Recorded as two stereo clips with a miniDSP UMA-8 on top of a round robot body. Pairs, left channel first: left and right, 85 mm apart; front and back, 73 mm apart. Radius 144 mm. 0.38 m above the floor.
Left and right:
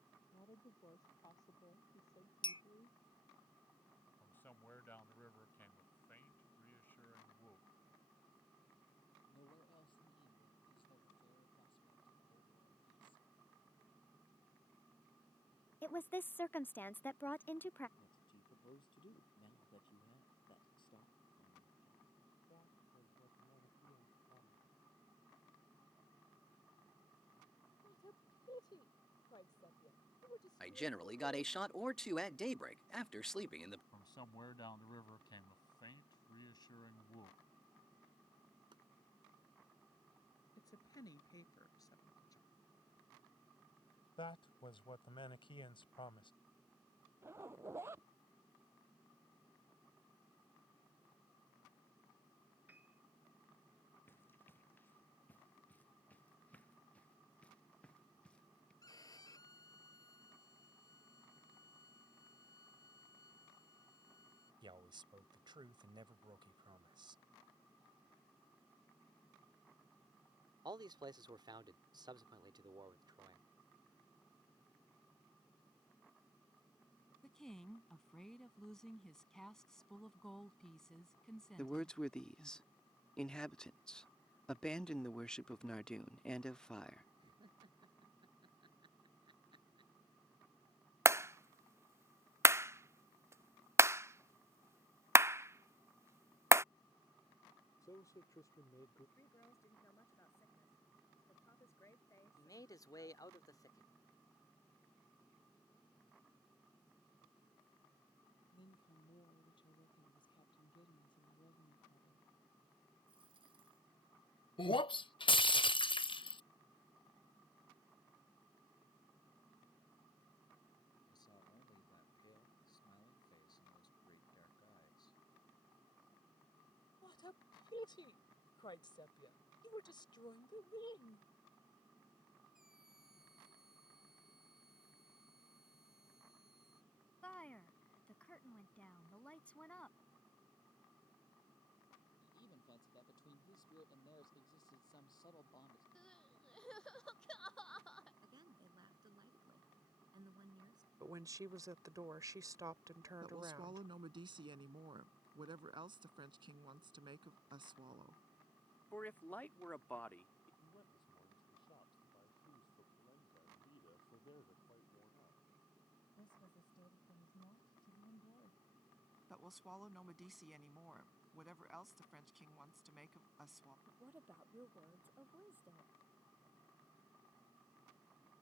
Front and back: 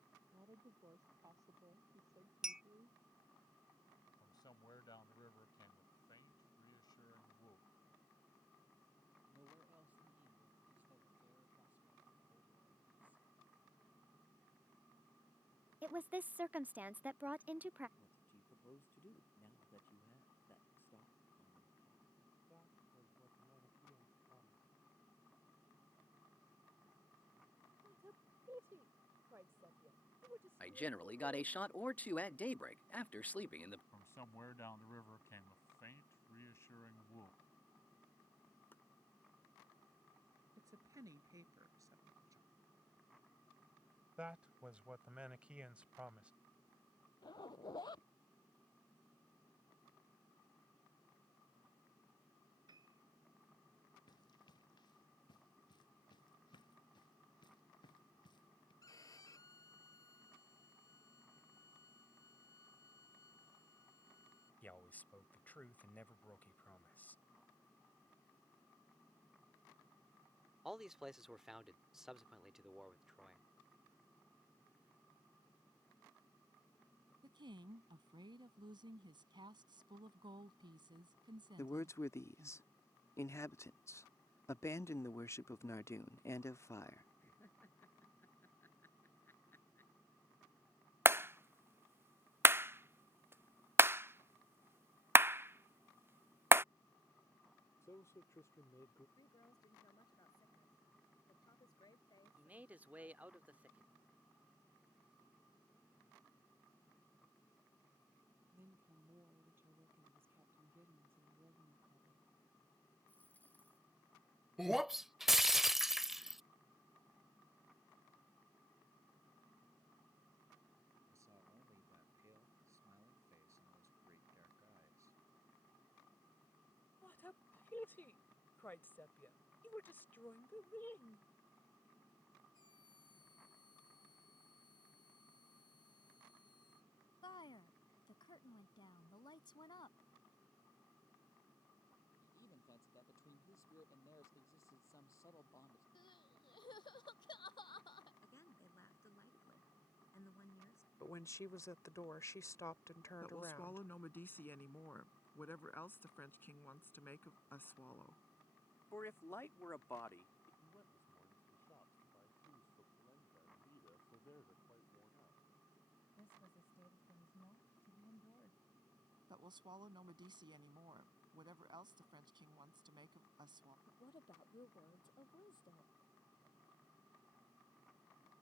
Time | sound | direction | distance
0.3 | a woman speaking | 135° left | ?
2.4 | a clink | 100° left | ?
4.2 | a man speaking | 25° left | ?
9.3 | a man speaking | 110° left | ?
15.8 | a woman speaking | 135° left | ?
18.0 | a man speaking | 60° left | ?
22.5 | a man speaking | 85° left | ?
27.8 | a woman speaking | 125° left | ?
30.6 | a man speaking | 15° left | ?
33.9 | a man speaking | 55° left | ?
38.7 | chopping | 60° right | ?
40.6 | a woman speaking | 135° left | ?
44.2 | a man speaking | 105° left | ?
47.2 | a zipper | 30° right | ?
52.7 | a piano | 160° right | ?
54.1 | running footsteps | 25° left | ?
58.8 | a violin | 40° left | ?
64.6 | a man speaking | 65° right | ?
70.7 | a man speaking | 100° right | ?
77.2 | a woman speaking | 175° left | ?
81.6 | a man speaking | 15° left | ?
87.2 | laughter | 60° right | ?
91.0 | a clap | 135° right | ?
97.8 | a man speaking | 45° left | ?
99.2 | a woman speaking | 35° left | ?
102.4 | a man speaking | 115° left | ?
108.5 | a woman speaking | 120° left | ?
113.1 | a dropped coin | 70° right | ?
114.6 | breaking glass | 95° left | ?
121.1 | a man speaking | 130° left | ?
127.0 | a woman speaking | 65° left | ?
132.6 | a scream | 5° right | ?
137.2 | a woman speaking | 15° left | ?
142.2 | a man speaking | 45° left | ?
145.9 | crying | 10° left | ?
148.2 | a woman speaking | 50° right | ?
151.0 | a woman speaking | 45° right | ?
153.2 | a woman speaking | 65° right | ?
158.9 | a man speaking | 30° left | ?
160.6 | a man speaking | 60° left | ?
166.2 | a woman speaking | 60° left | ?
169.3 | a woman speaking | straight behind | ?
173.9 | a woman speaking | 20° right | ?